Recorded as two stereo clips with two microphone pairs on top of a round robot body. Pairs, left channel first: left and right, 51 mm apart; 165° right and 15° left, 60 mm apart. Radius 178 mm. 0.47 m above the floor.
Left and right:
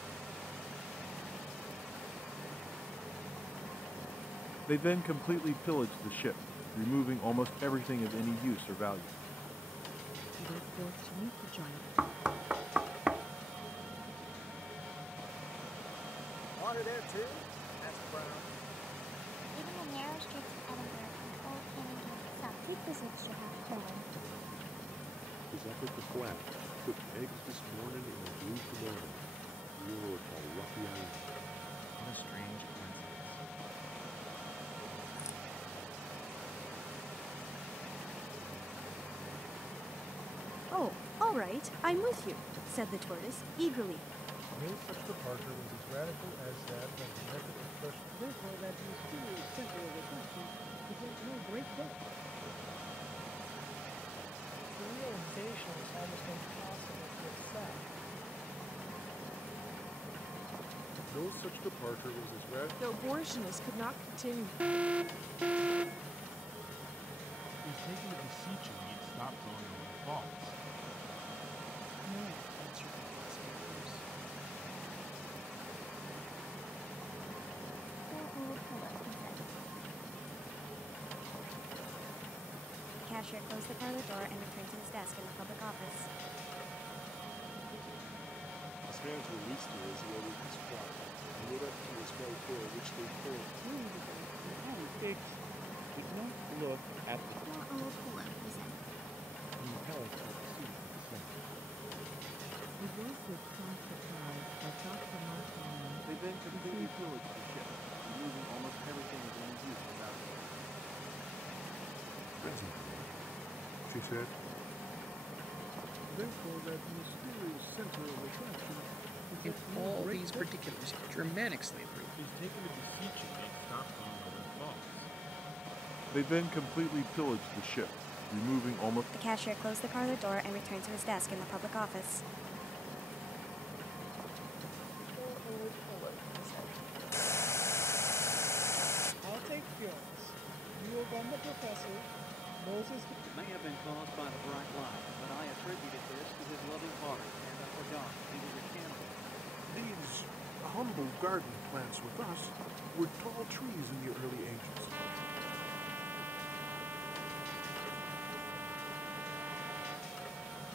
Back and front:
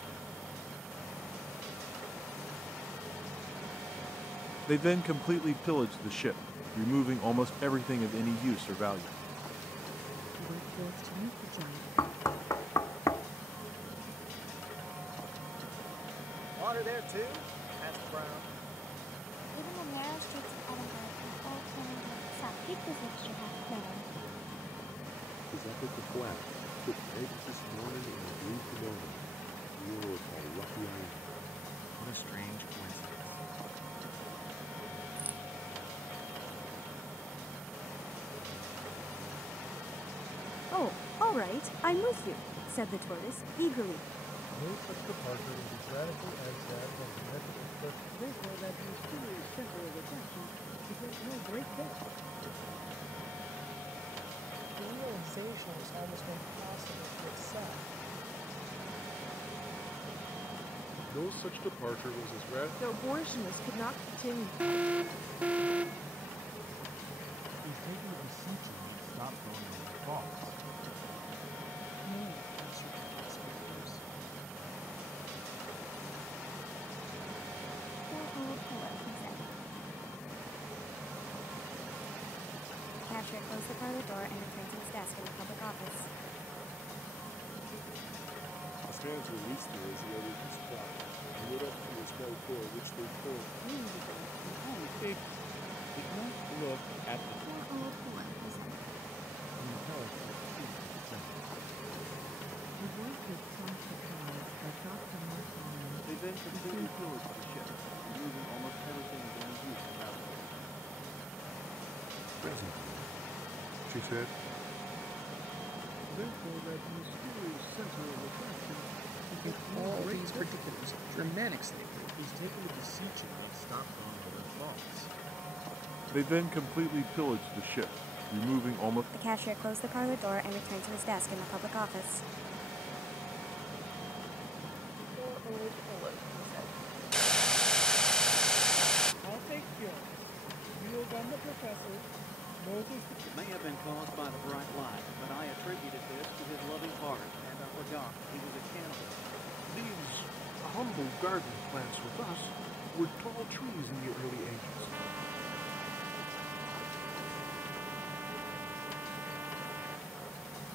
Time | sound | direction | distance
4.7 | a man speaking | 125° left | ?
10.4 | a woman speaking | 15° left | ?
12.0 | knocking | 160° right | ?
16.6 | a man speaking | 60° left | ?
19.5 | a woman speaking | 155° left | ?
22.6 | a woman speaking | 100° right | ?
25.5 | a man speaking | 155° right | ?
32.0 | a man speaking | 140° left | ?
35.2 | a crack | 75° left | ?
40.7 | a woman speaking | 170° right | ?
44.5 | a man speaking | 175° right | ?
48.1 | a man speaking | 125° right | ?
54.8 | a woman speaking | 20° left | ?
61.1 | a man speaking | 135° left | ?
62.8 | a woman speaking | 150° right | ?
64.6 | an alarm | 50° right | ?
67.6 | a man speaking | 10° right | ?
72.0 | a woman speaking | 170° right | ?
78.1 | a woman speaking | 140° left | ?
83.0 | a woman speaking | 145° right | ?
88.9 | a man speaking | 160° left | ?
93.5 | a woman speaking | 125° right | ?
95.0 | a man speaking | 120° right | ?
97.5 | a woman speaking | 5° right | ?
99.6 | a man speaking | 30° right | ?
102.8 | a woman speaking | 40° right | ?
106.1 | a man speaking | 115° right | ?
112.4 | a man speaking | 55° left | ?
116.1 | a man speaking | 45° right | ?
119.4 | a man speaking | 10° right | ?
122.2 | a man speaking | 35° left | ?
126.1 | a man speaking | 20° left | ?
129.1 | a woman speaking | 10° right | ?
135.2 | a woman speaking | 75° left | ?
137.1 | a hiss | 115° left | ?
139.2 | a woman speaking | 110° right | ?
143.2 | a man speaking | 145° left | ?
149.7 | a man speaking | 115° right | ?
154.9 | a trumpet | 45° right | ?